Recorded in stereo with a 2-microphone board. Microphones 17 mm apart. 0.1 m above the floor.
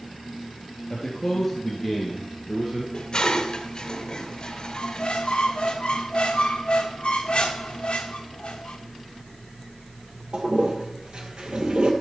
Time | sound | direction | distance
0.9 | a man speaking | 15° left (ahead or behind) | 1.8 m
2.9 | dishes clattering | 45° left (ahead or behind) | 1.3 m
4.8 | a squeak | 55° left (ahead or behind) | 1.2 m
10.3 | a toilet flushing | 60° right (ahead or behind) | 1.7 m